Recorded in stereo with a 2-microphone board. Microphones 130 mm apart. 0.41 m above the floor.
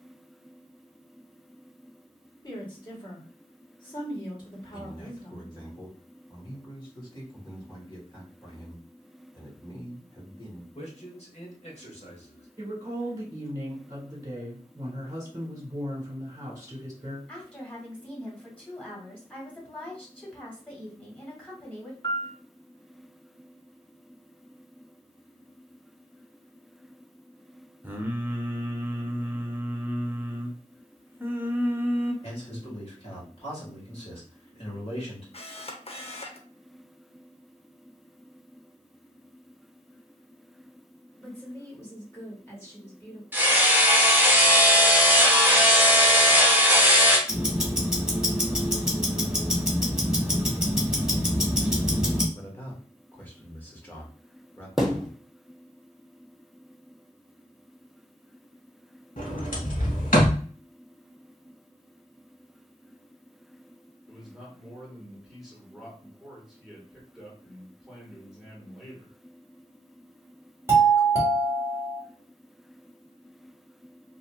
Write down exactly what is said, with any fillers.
Spirits differ. Some yield to the power of Jack, wisdom. For example, while Hebrews the Stapletons might be attacked by him, and it may have been. Questions and exercises. He recalled the evening of the day when her husband was borne from the house to his burial. After having seen him for two hours, I was obliged to pass the evening in a company with... Mm. Mm. Hence, his belief cannot possibly consist in a relation to... But to me, it was as good as she was beautiful. What about? Questioned Missus John. Rather. It was not more than the piece of rotten quartz he had picked up and planned to examine later.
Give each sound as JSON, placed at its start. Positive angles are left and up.
{"t": 2.4, "sound": "a woman speaking", "side_deg": 35, "distance_m": 1.6}
{"t": 4.7, "sound": "a man speaking", "side_deg": 30, "distance_m": 1.5}
{"t": 10.8, "sound": "a man speaking", "side_deg": 55, "distance_m": 1.2}
{"t": 12.6, "sound": "a woman speaking", "side_deg": -30, "distance_m": 1.6}
{"t": 17.3, "sound": "a woman speaking", "side_deg": 10, "distance_m": 1.7}
{"t": 22.0, "sound": "a piano", "side_deg": 35, "distance_m": 0.6}
{"t": 27.8, "sound": "singing", "side_deg": -15, "distance_m": 0.6}
{"t": 32.2, "sound": "a man speaking", "side_deg": 45, "distance_m": 1.7}
{"t": 35.3, "sound": "a camera shutter", "side_deg": 45, "distance_m": 0.5}
{"t": 41.2, "sound": "a woman speaking", "side_deg": 20, "distance_m": 1.6}
{"t": 43.3, "sound": "hammering", "side_deg": -15, "distance_m": 0.7}
{"t": 47.3, "sound": "ticking", "side_deg": -5, "distance_m": 1.1}
{"t": 52.4, "sound": "a man speaking", "side_deg": 15, "distance_m": 0.9}
{"t": 54.8, "sound": "a thud", "side_deg": 0, "distance_m": 0.7}
{"t": 59.2, "sound": "a sliding door", "side_deg": 75, "distance_m": 1.0}
{"t": 64.1, "sound": "a man speaking", "side_deg": -5, "distance_m": 1.4}
{"t": 70.7, "sound": "a doorbell", "side_deg": -15, "distance_m": 1.6}